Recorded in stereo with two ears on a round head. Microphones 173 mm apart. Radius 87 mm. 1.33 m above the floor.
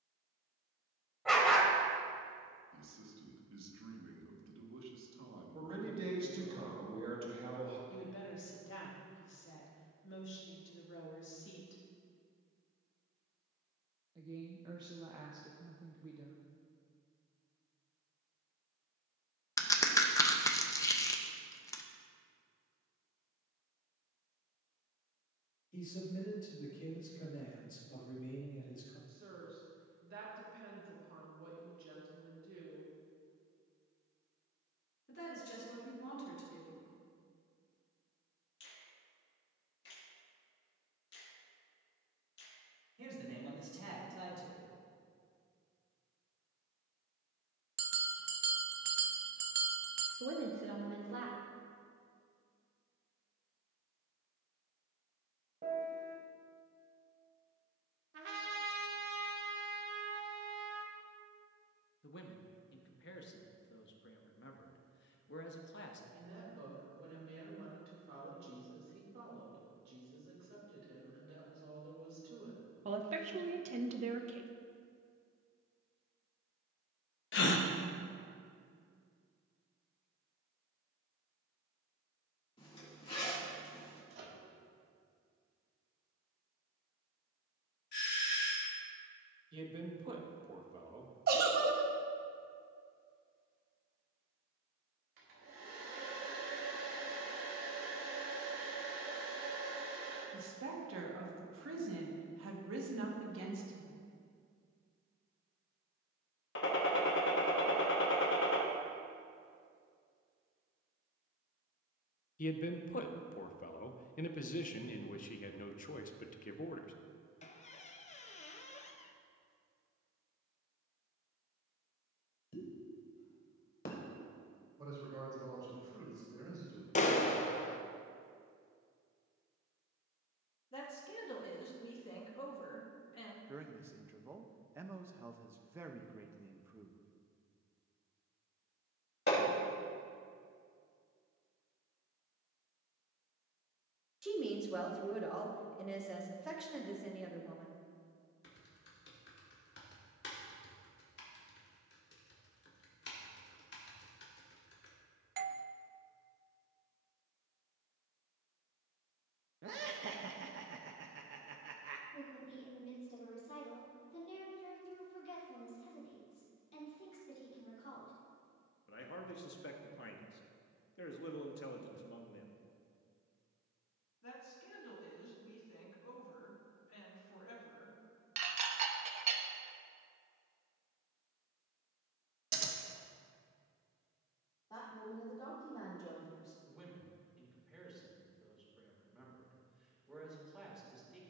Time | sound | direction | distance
1.2 | a dog barking | centre (ahead or behind) | 1.9 m
2.7 | a man speaking | 70° right (ahead or behind) | 1.5 m
5.5 | a man speaking | 25° right (ahead or behind) | 1.7 m
7.9 | a woman speaking | 65° left (ahead or behind) | 2.5 m
14.2 | a woman speaking | 20° right (ahead or behind) | 0.7 m
19.6 | a crack | 15° left (ahead or behind) | 0.7 m
25.7 | a man speaking | 40° left (ahead or behind) | 2 m
29.1 | a woman speaking | 50° right (ahead or behind) | 1.7 m
35.1 | a woman speaking | 55° left (ahead or behind) | 3 m
38.6 | a finger snap | 60° left (ahead or behind) | 2.0 m
43.0 | a man speaking | 55° right (ahead or behind) | 3 m
47.8 | a bell | 60° right (ahead or behind) | 0.9 m
50.2 | a woman speaking | 65° right (ahead or behind) | 1.1 m
55.6 | a piano | 40° right (ahead or behind) | 1.5 m
58.1 | a trumpet | 60° right (ahead or behind) | 1.6 m
62.0 | a man speaking | 65° left (ahead or behind) | 1.0 m
66.1 | a woman speaking | 50° right (ahead or behind) | 2.5 m
72.8 | a woman speaking | 35° right (ahead or behind) | 0.8 m
77.3 | a gasp | 65° left (ahead or behind) | 0.9 m
82.6 | a zipper | 25° left (ahead or behind) | 2 m
84.1 | a microwave | 65° right (ahead or behind) | 1.8 m
87.9 | a doorbell | 60° left (ahead or behind) | 2 m
89.5 | a man speaking | 25° right (ahead or behind) | 1.5 m
91.3 | a giggle | 50° right (ahead or behind) | 1.0 m
95.2 | a hair dryer | 70° right (ahead or behind) | 3.5 m
100.3 | a woman speaking | 70° right (ahead or behind) | 1.6 m
106.5 | a gunshot | 70° left (ahead or behind) | 1.2 m
112.4 | a man speaking | 45° left (ahead or behind) | 0.7 m
117.4 | a squeak | 35° left (ahead or behind) | 0.6 m
122.5 | a pop | 45° left (ahead or behind) | 1.5 m
124.8 | a man speaking | 20° right (ahead or behind) | 3 m
127.0 | a clap | 40° left (ahead or behind) | 0.7 m
130.7 | a woman speaking | 30° left (ahead or behind) | 1.9 m
133.5 | a man speaking | 10° right (ahead or behind) | 0.6 m
139.3 | hammering | 55° left (ahead or behind) | 3.5 m
144.2 | a woman speaking | 5° right (ahead or behind) | 1.3 m
148.4 | typing on a keyboard | 60° left (ahead or behind) | 1.6 m
155.4 | a doorbell | 55° right (ahead or behind) | 0.5 m
159.6 | laughter | 65° right (ahead or behind) | 0.7 m
162.1 | a woman speaking | 35° left (ahead or behind) | 3.5 m
168.9 | a man speaking | 60° left (ahead or behind) | 1.0 m
174.2 | a woman speaking | 80° left | 2 m
178.4 | dishes clattering | 40° right (ahead or behind) | 0.9 m
182.5 | scissors | 50° right (ahead or behind) | 1.4 m
184.7 | a woman speaking | 20° left (ahead or behind) | 3.5 m
186.7 | a man speaking | 5° right (ahead or behind) | 2.5 m